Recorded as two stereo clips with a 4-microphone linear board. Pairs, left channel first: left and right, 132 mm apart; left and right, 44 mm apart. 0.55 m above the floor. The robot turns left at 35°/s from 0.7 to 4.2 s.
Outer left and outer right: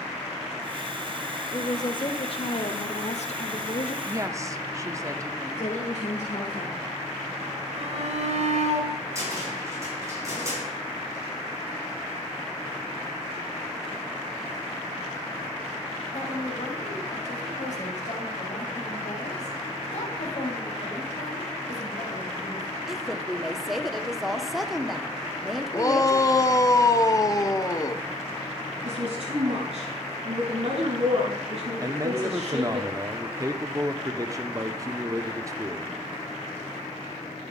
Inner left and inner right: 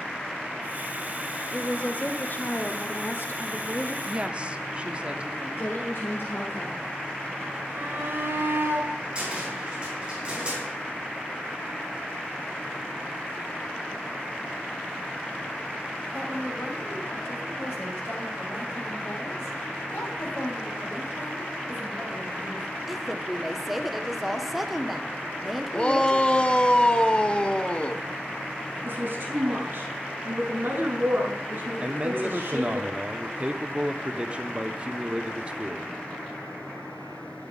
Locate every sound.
1.5 s a woman speaking: 150° left, 1.2 m; by 4.0 s 65° left, 1.2 m
4.0 s a woman speaking: 30° right (ahead or behind), 0.8 m; by 5.7 s 25° right (ahead or behind), 0.8 m
5.5 s a woman speaking: 65° left (ahead or behind), 1.8 m
7.7 s a shout: 65° right (ahead or behind), 3 m
9.2 s a cupboard door: 25° right (ahead or behind), 5 m
16.1 s a woman speaking: 75° left (ahead or behind), 4 m
22.9 s a woman speaking: centre (ahead or behind), 1.2 m
25.7 s a shout: 25° left (ahead or behind), 0.9 m
28.9 s a woman speaking: 55° right (ahead or behind), 5.5 m
31.8 s a man speaking: 30° right (ahead or behind), 1.0 m